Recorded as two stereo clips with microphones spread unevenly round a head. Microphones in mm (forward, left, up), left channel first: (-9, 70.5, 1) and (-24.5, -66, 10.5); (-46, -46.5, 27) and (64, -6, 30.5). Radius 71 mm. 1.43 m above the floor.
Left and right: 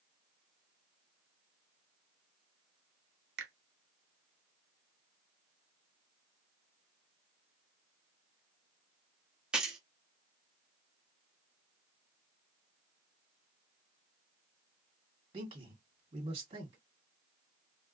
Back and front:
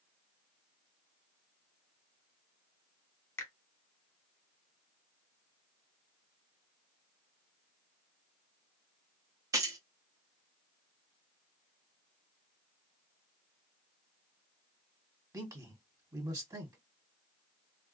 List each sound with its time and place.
3.4 s a finger snap: 90° right, 0.8 m
9.5 s keys jangling: 20° right, 0.6 m
15.3 s a man speaking: 40° right, 1.5 m